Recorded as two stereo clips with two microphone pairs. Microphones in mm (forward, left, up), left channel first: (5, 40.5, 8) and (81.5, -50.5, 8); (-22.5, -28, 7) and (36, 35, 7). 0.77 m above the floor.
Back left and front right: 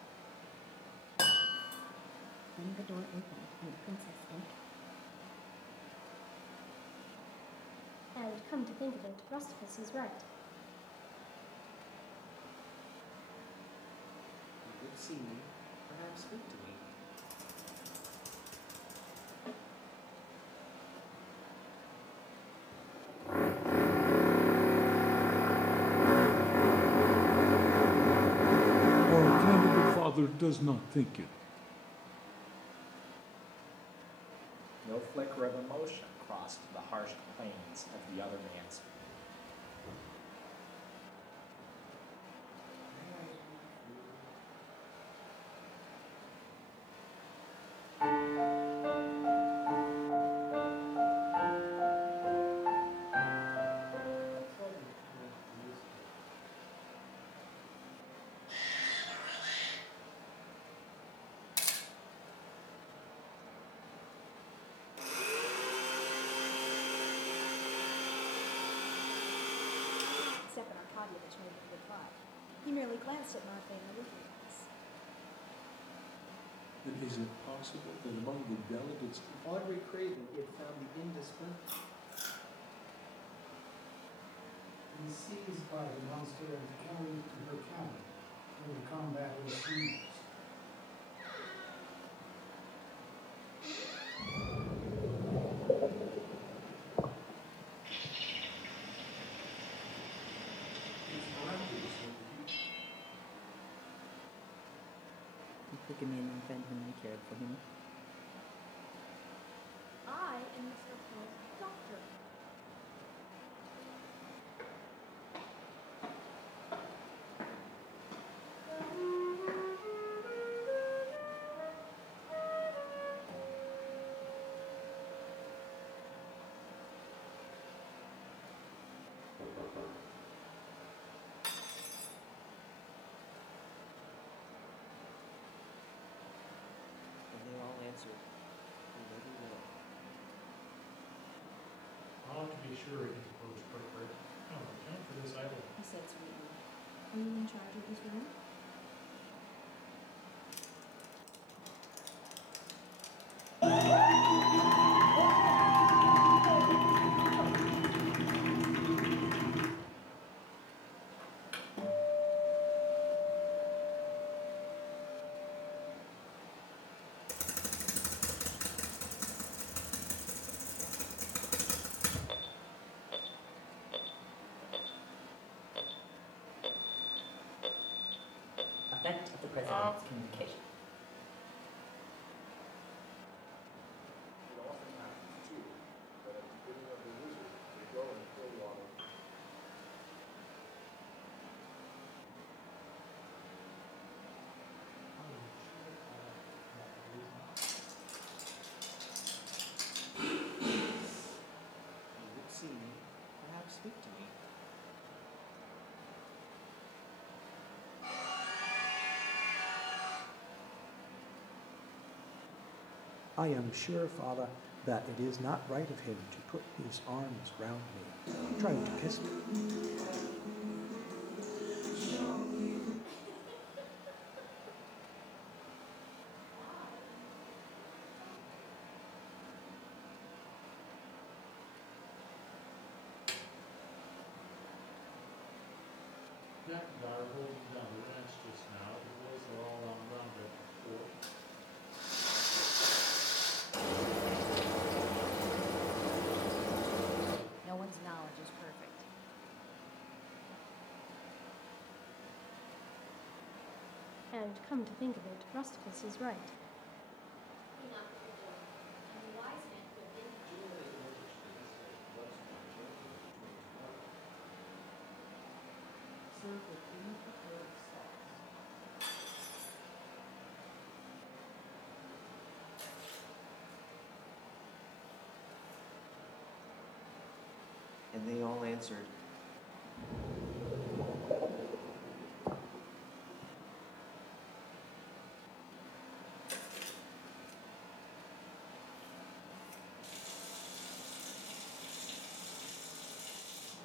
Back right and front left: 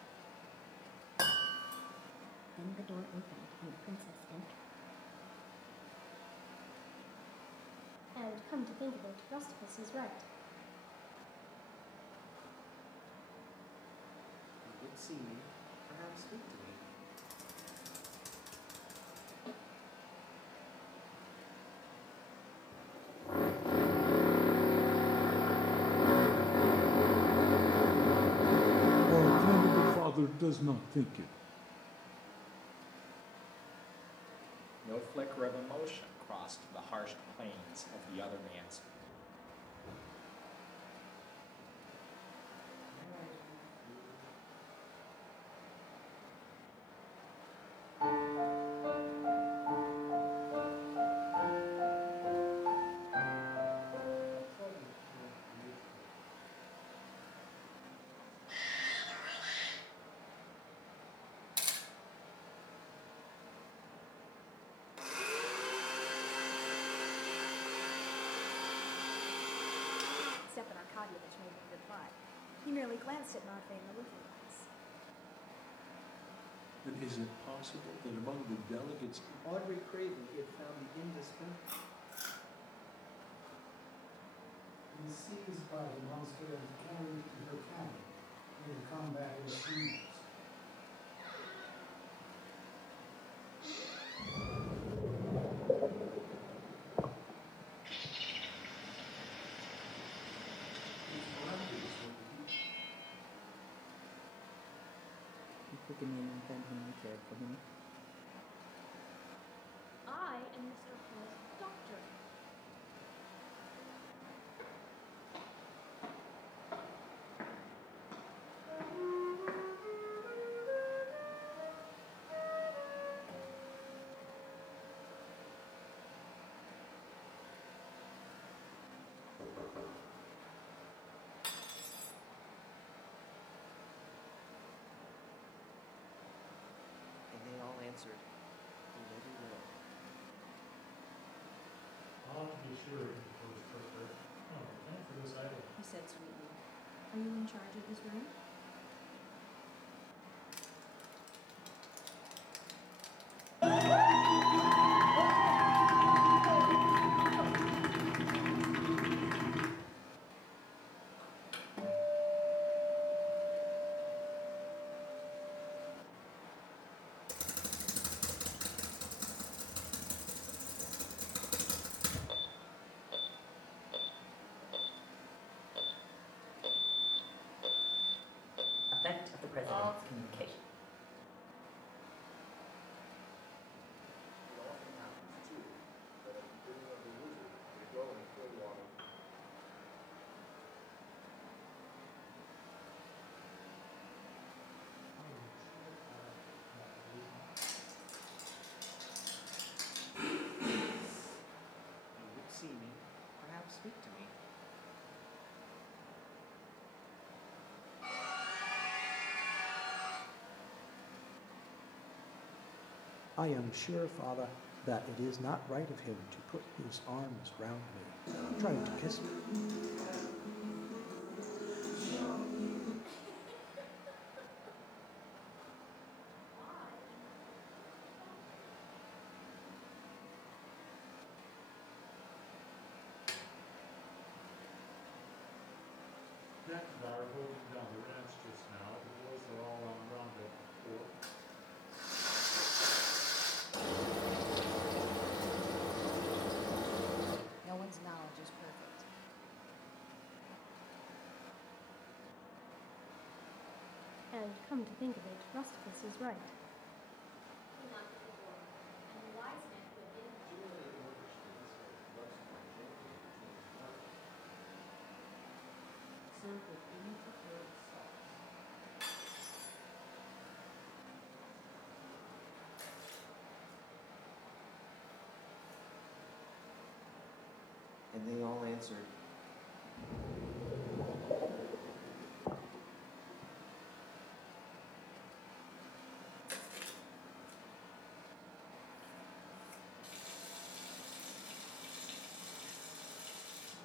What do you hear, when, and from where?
1.2 s a chime: 90° left, 2.5 m
2.6 s a woman speaking: straight ahead, 0.6 m
8.2 s a woman speaking: 75° left, 1.3 m
14.6 s a man speaking: 95° left, 1.9 m
17.2 s typing on a keyboard: 130° left, 1.9 m
19.5 s a snare drum: 155° right, 1.1 m
22.7 s a drill: 160° right, 0.9 m
29.1 s a man speaking: 40° left, 0.5 m
34.8 s a man speaking: 55° right, 1.1 m
38.9 s breathing: 120° right, 5.5 m
42.9 s a man speaking: 100° right, 5.5 m
48.0 s a piano: 25° left, 2.5 m
54.5 s a man speaking: 175° right, 6 m
58.5 s a shout: 30° right, 4.5 m
61.6 s a camera shutter: 70° left, 1.7 m
65.0 s a blender: 35° right, 1.5 m
70.5 s a woman speaking: 165° left, 0.8 m
76.8 s a man speaking: 130° left, 1.5 m
79.3 s a man speaking: straight behind, 1.4 m
81.7 s chewing: 15° right, 5.5 m
84.9 s a man speaking: 95° right, 3.5 m
89.5 s a squeak: 155° right, 6 m
94.2 s a splash: 140° left, 0.6 m
97.8 s a bird: 45° right, 1.7 m
101.1 s a woman speaking: 160° right, 3.5 m
102.5 s a bell: 10° right, 2 m
105.7 s a man speaking: 30° left, 0.5 m
110.1 s a woman speaking: 60° right, 0.8 m
114.6 s footsteps: 160° right, 6.5 m; by 119.7 s 130° left, 3 m
118.7 s a flute: 65° left, 1.5 m
123.3 s a guitar: 25° right, 3 m
129.4 s knocking: 40° right, 6.5 m
131.4 s cutlery clinking: 105° right, 1.2 m
137.3 s a man speaking: 130° left, 0.7 m
142.2 s a man speaking: 145° right, 6 m
145.8 s a woman speaking: 145° left, 1.3 m
150.5 s crushing: 120° left, 1.0 m
153.6 s a clap: 125° left, 1.5 m
159.8 s knocking: 125° right, 2 m
161.8 s a guitar: 120° left, 4 m
167.3 s typing on a keyboard: 60° left, 2 m
172.3 s an alarm: 50° left, 0.7 m
178.9 s a man speaking: 25° right, 2.5 m
184.5 s a man speaking: straight ahead, 3.5 m
189.0 s a piano: 75° right, 2.5 m
195.2 s a man speaking: 160° right, 5.5 m
197.6 s crushing: 95° right, 4.5 m
200.1 s throat clearing: 15° right, 7 m
202.2 s a man speaking: 60° right, 1.2 m
208.0 s a scream: 150° left, 2 m
213.4 s a man speaking: 100° right, 0.7 m
218.3 s a guitar: 90° right, 4 m
223.0 s a giggle: 40° right, 2.5 m
226.6 s a woman speaking: 15° right, 6.5 m
233.3 s a snare drum: 95° right, 1.2 m
236.7 s a man speaking: 10° right, 6 m
241.2 s crumpling: 100° left, 3 m
243.7 s frying: 165° right, 7 m
247.6 s a woman speaking: 150° right, 0.7 m
254.3 s a woman speaking: 45° left, 0.6 m
257.8 s a woman speaking: 65° right, 4 m
260.5 s a man speaking: 65° right, 7.5 m
266.3 s a woman speaking: 90° left, 0.9 m
269.0 s cutlery clinking: 40° right, 6.5 m
272.8 s chewing: 90° right, 7 m
278.1 s a man speaking: 30° left, 1.3 m
280.0 s a splash: 110° right, 0.7 m
286.5 s chewing: 110° left, 1.6 m
290.0 s a running tap: 25° right, 2.5 m